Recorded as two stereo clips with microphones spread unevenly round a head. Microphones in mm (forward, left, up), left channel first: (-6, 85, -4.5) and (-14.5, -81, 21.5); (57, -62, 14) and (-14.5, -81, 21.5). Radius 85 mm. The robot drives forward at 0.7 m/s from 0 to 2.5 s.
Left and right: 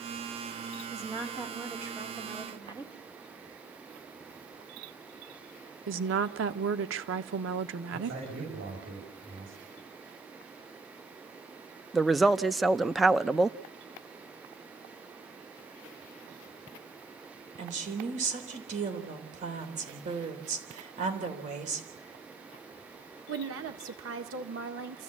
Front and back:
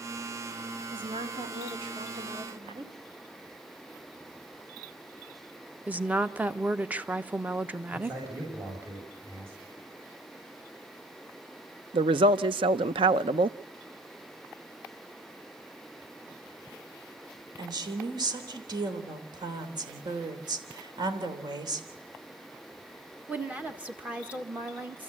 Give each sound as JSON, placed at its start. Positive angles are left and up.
{"t": 0.9, "sound": "a woman speaking", "azimuth_deg": -165, "distance_m": 3.0}
{"t": 5.9, "sound": "a woman speaking", "azimuth_deg": -95, "distance_m": 1.1}
{"t": 7.9, "sound": "a man speaking", "azimuth_deg": -110, "distance_m": 7.0}
{"t": 11.9, "sound": "a woman speaking", "azimuth_deg": 175, "distance_m": 0.6}
{"t": 17.6, "sound": "a woman speaking", "azimuth_deg": -140, "distance_m": 3.5}
{"t": 23.3, "sound": "a woman speaking", "azimuth_deg": -95, "distance_m": 1.7}